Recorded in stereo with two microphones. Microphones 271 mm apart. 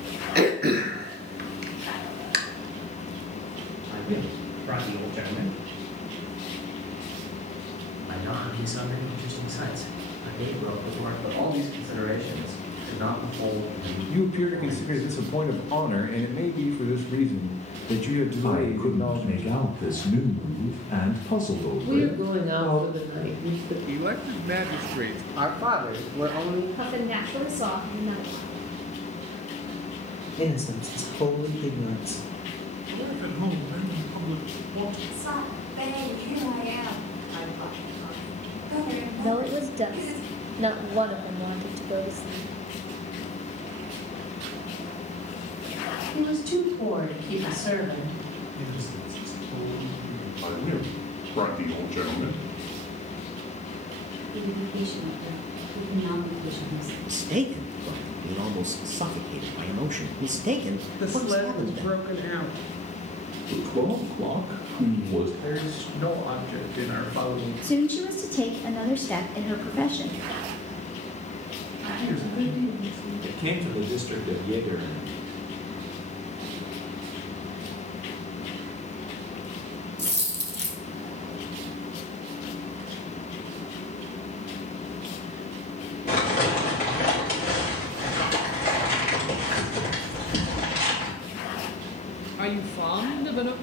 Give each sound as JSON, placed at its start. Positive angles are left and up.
{"t": 0.3, "sound": "throat clearing", "side_deg": -35, "distance_m": 0.8}
{"t": 3.9, "sound": "a man speaking", "side_deg": -35, "distance_m": 1.4}
{"t": 8.1, "sound": "a man speaking", "side_deg": -65, "distance_m": 1.9}
{"t": 11.2, "sound": "a man speaking", "side_deg": -65, "distance_m": 2.5}
{"t": 14.1, "sound": "a man speaking", "side_deg": 25, "distance_m": 1.0}
{"t": 18.4, "sound": "a man speaking", "side_deg": 30, "distance_m": 1.1}
{"t": 21.8, "sound": "a woman speaking", "side_deg": -30, "distance_m": 1.3}
{"t": 23.9, "sound": "a man speaking", "side_deg": -40, "distance_m": 0.5}
{"t": 25.4, "sound": "a man speaking", "side_deg": -15, "distance_m": 1.0}
{"t": 26.8, "sound": "a woman speaking", "side_deg": -25, "distance_m": 0.8}
{"t": 30.4, "sound": "a man speaking", "side_deg": 25, "distance_m": 1.2}
{"t": 32.9, "sound": "a man speaking", "side_deg": -55, "distance_m": 1.1}
{"t": 35.1, "sound": "a woman speaking", "side_deg": -70, "distance_m": 2.0}
{"t": 39.2, "sound": "a woman speaking", "side_deg": -25, "distance_m": 0.6}
{"t": 46.1, "sound": "a woman speaking", "side_deg": 25, "distance_m": 4.0}
{"t": 48.6, "sound": "a man speaking", "side_deg": -75, "distance_m": 3.5}
{"t": 50.4, "sound": "a man speaking", "side_deg": 25, "distance_m": 1.3}
{"t": 54.3, "sound": "a woman speaking", "side_deg": -65, "distance_m": 4.0}
{"t": 57.1, "sound": "a man speaking", "side_deg": -25, "distance_m": 0.7}
{"t": 61.0, "sound": "a woman speaking", "side_deg": 55, "distance_m": 0.9}
{"t": 63.5, "sound": "a man speaking", "side_deg": -20, "distance_m": 1.1}
{"t": 65.4, "sound": "a man speaking", "side_deg": 50, "distance_m": 1.3}
{"t": 67.6, "sound": "a woman speaking", "side_deg": 5, "distance_m": 0.8}
{"t": 71.8, "sound": "a woman speaking", "side_deg": 40, "distance_m": 4.0}
{"t": 73.2, "sound": "a man speaking", "side_deg": -20, "distance_m": 1.7}
{"t": 80.0, "sound": "a dropped coin", "side_deg": -40, "distance_m": 1.1}
{"t": 86.1, "sound": "crumpling", "side_deg": 30, "distance_m": 3.5}
{"t": 92.4, "sound": "a woman speaking", "side_deg": 40, "distance_m": 0.6}